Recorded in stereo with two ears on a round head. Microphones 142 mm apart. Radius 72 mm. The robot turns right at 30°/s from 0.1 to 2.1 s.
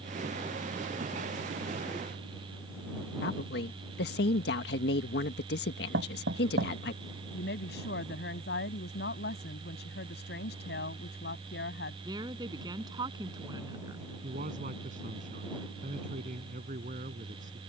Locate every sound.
3.2 s a woman speaking: 65° left (ahead or behind)
5.9 s knocking: 90° right
7.3 s a woman speaking: 65° left (ahead or behind)
12.1 s a woman speaking: 25° right (ahead or behind)
14.2 s a man speaking: 50° right (ahead or behind)